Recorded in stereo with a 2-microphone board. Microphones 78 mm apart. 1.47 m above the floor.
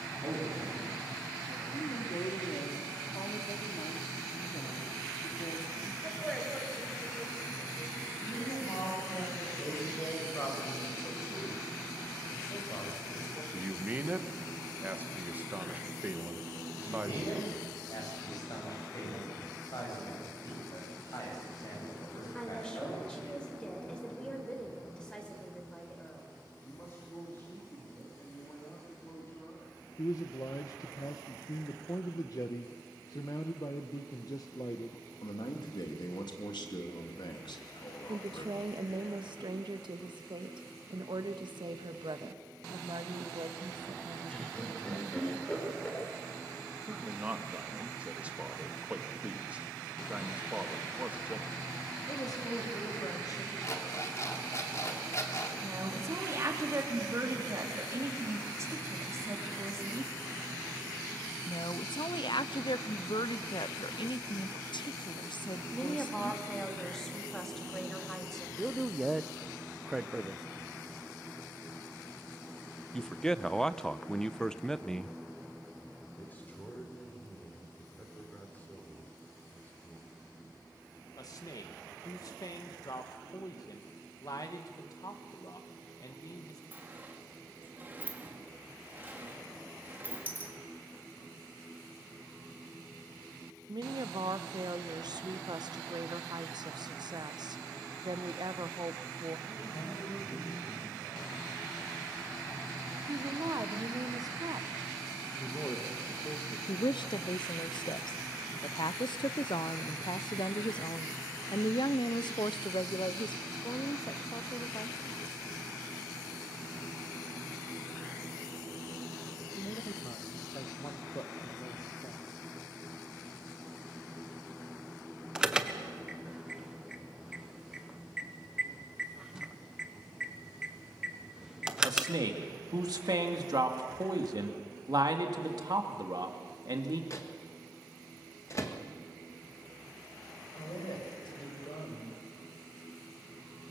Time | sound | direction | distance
0.2 | a man speaking | 45° right (ahead or behind) | 4.5 m
1.7 | a woman speaking | 80° left | 2 m
6.0 | a woman speaking | 10° left (ahead or behind) | 5.5 m
8.2 | a woman speaking | 50° left (ahead or behind) | 8.5 m
9.6 | a man speaking | 35° left (ahead or behind) | 7 m
13.5 | a man speaking | 20° right (ahead or behind) | 1.3 m
16.8 | a man speaking | 55° left (ahead or behind) | 8 m
22.3 | a woman speaking | 15° left (ahead or behind) | 4.5 m
26.6 | a man speaking | 30° left (ahead or behind) | 3.5 m
30.0 | a man speaking | 50° left (ahead or behind) | 1.0 m
35.2 | a man speaking | 75° left (ahead or behind) | 2.5 m
38.1 | a woman speaking | 80° right | 1.6 m
44.3 | laughter | 10° left (ahead or behind) | 6 m
46.9 | a man speaking | 20° right (ahead or behind) | 1.6 m
52.1 | a woman speaking | 55° left (ahead or behind) | 3.5 m
53.6 | an alarm clock | 40° left (ahead or behind) | 2.5 m
55.6 | a woman speaking | 40° right (ahead or behind) | 3.5 m
61.5 | a woman speaking | 80° left | 0.5 m
65.7 | a woman speaking | 5° left (ahead or behind) | 2.5 m
68.6 | a man speaking | centre (ahead or behind) | 0.6 m
72.9 | a man speaking | 5° left (ahead or behind) | 0.5 m
76.2 | a man speaking | 25° left (ahead or behind) | 5 m
81.2 | a man speaking | 50° left (ahead or behind) | 2 m
86.7 | a sliding door | 25° right (ahead or behind) | 2.5 m
93.7 | a woman speaking | 65° right (ahead or behind) | 0.8 m
99.5 | a man speaking | 70° left (ahead or behind) | 7.5 m
103.1 | a woman speaking | 50° right (ahead or behind) | 1.1 m
105.3 | a man speaking | 30° left (ahead or behind) | 1.9 m
106.7 | a woman speaking | 75° left (ahead or behind) | 0.6 m
113.5 | a woman speaking | 50° left (ahead or behind) | 0.5 m
119.5 | a man speaking | 50° left (ahead or behind) | 1.0 m
125.3 | an alarm | 10° right (ahead or behind) | 1.3 m
131.8 | a man speaking | 60° right (ahead or behind) | 2 m
137.1 | a microwave | 40° left (ahead or behind) | 1.7 m
140.5 | a man speaking | 80° left | 6 m